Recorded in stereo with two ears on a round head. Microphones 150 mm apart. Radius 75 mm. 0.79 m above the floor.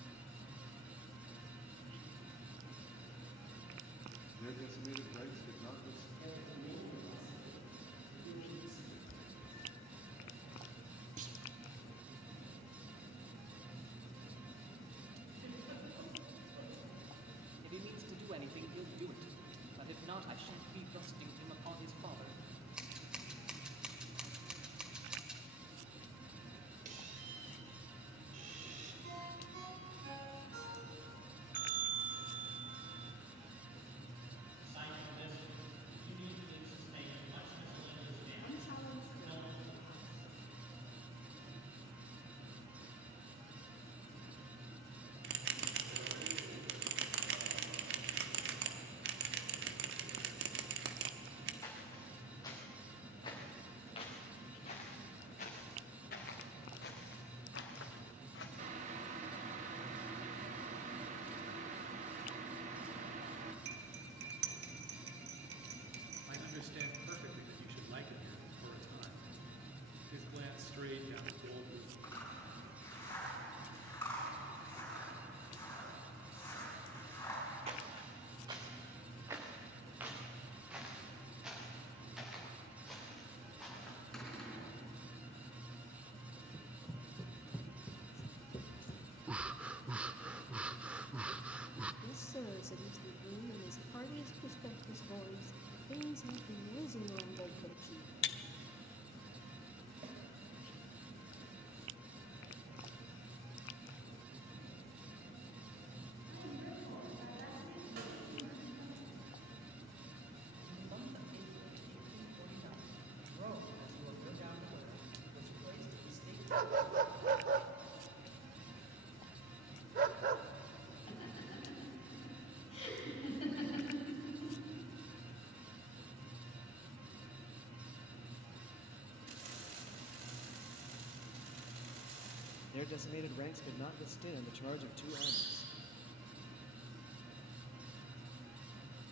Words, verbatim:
Maybe Grace did not If he means to do anything, he'll do it. But if not, I shan't be thrusting him upon his father. Understand perfectly that you should like it here for a time. His glance strayed down the gold roof. Yes, sir, said Mister Boone in his heartiest prospectus voice. Things have been whizzing around Old Coachee. In the month of April, eighteen forty-nine, Rome, as you are no doubt aware, was placed in state Their decimated ranks could not withstand the charge of two armies.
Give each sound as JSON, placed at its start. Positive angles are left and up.
{"t": 4.3, "sound": "a man speaking", "side_deg": 15, "distance_m": 1.5}
{"t": 6.2, "sound": "a woman speaking", "side_deg": -50, "distance_m": 9.5}
{"t": 8.9, "sound": "a cat meowing", "side_deg": 30, "distance_m": 1.1}
{"t": 11.2, "sound": "a clunk", "side_deg": -45, "distance_m": 1.6}
{"t": 15.3, "sound": "a giggle", "side_deg": -75, "distance_m": 4.5}
{"t": 17.6, "sound": "a man speaking", "side_deg": -35, "distance_m": 1.5}
{"t": 22.8, "sound": "scissors", "side_deg": -5, "distance_m": 2.0}
{"t": 26.9, "sound": "a squeak", "side_deg": -50, "distance_m": 2.5}
{"t": 29.0, "sound": "a ringtone", "side_deg": -70, "distance_m": 6.0}
{"t": 31.6, "sound": "a bell", "side_deg": -50, "distance_m": 0.8}
{"t": 34.6, "sound": "a man speaking", "side_deg": -35, "distance_m": 7.0}
{"t": 38.4, "sound": "a woman speaking", "side_deg": 60, "distance_m": 1.6}
{"t": 45.2, "sound": "a bell", "side_deg": -70, "distance_m": 1.4}
{"t": 51.6, "sound": "footsteps", "side_deg": 15, "distance_m": 4.5}
{"t": 58.6, "sound": "boiling", "side_deg": -45, "distance_m": 1.3}
{"t": 63.6, "sound": "cutlery clinking", "side_deg": -70, "distance_m": 1.8}
{"t": 66.3, "sound": "a man speaking", "side_deg": -70, "distance_m": 1.8}
{"t": 72.0, "sound": "a zipper", "side_deg": 15, "distance_m": 8.5}
{"t": 77.7, "sound": "footsteps", "side_deg": -35, "distance_m": 2.5}
{"t": 84.1, "sound": "a cupboard door", "side_deg": 5, "distance_m": 4.0}
{"t": 86.5, "sound": "running footsteps", "side_deg": -10, "distance_m": 2.0}
{"t": 89.3, "sound": "breathing", "side_deg": -10, "distance_m": 0.5}
{"t": 92.0, "sound": "a woman speaking", "side_deg": 15, "distance_m": 1.0}
{"t": 98.2, "sound": "breaking glass", "side_deg": 70, "distance_m": 0.7}
{"t": 100.0, "sound": "a snare drum", "side_deg": -45, "distance_m": 2.5}
{"t": 106.3, "sound": "a woman speaking", "side_deg": -80, "distance_m": 5.0}
{"t": 108.0, "sound": "a snare drum", "side_deg": -60, "distance_m": 3.5}
{"t": 110.7, "sound": "a man speaking", "side_deg": -45, "distance_m": 3.5}
{"t": 116.5, "sound": "a dog barking", "side_deg": -55, "distance_m": 0.7}
{"t": 121.1, "sound": "laughter", "side_deg": 35, "distance_m": 6.0}
{"t": 129.3, "sound": "frying", "side_deg": -55, "distance_m": 4.0}
{"t": 132.7, "sound": "a man speaking", "side_deg": 35, "distance_m": 0.6}
{"t": 135.1, "sound": "a siren", "side_deg": -70, "distance_m": 4.5}